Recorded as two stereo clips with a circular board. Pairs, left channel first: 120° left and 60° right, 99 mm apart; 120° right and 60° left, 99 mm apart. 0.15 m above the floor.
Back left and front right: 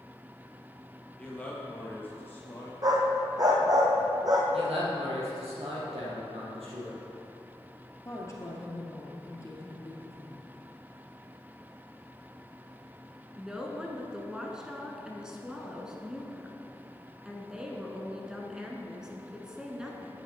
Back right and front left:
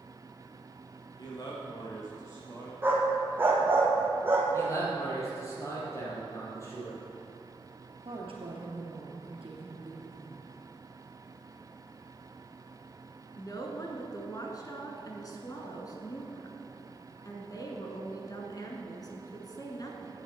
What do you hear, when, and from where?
1.2 s a man speaking: 160° right, 3.5 m; by 2.7 s straight behind, 3 m
2.8 s a dog barking: 10° right, 2 m
4.5 s a man speaking: 60° right, 4.5 m
8.1 s a woman speaking: 60° left, 2.5 m
13.4 s a woman speaking: 140° right, 1.7 m